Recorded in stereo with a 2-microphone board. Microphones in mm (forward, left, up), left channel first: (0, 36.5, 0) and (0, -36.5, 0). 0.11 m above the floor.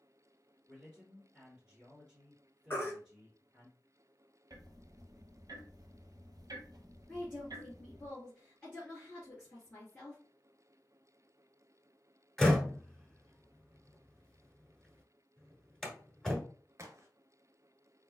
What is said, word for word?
Religion and geology, philology, and... Ray, don't clean meatballs. I don't know how to express myself.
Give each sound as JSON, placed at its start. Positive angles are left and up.
{"t": 0.7, "sound": "a man speaking", "side_deg": 0, "distance_m": 1.6}
{"t": 2.7, "sound": "a baby crying", "side_deg": 30, "distance_m": 1.1}
{"t": 4.5, "sound": "ticking", "side_deg": -60, "distance_m": 0.8}
{"t": 7.1, "sound": "a woman speaking", "side_deg": 20, "distance_m": 2.0}
{"t": 12.4, "sound": "a door slam", "side_deg": 5, "distance_m": 1.0}
{"t": 16.8, "sound": "a crack", "side_deg": -40, "distance_m": 0.7}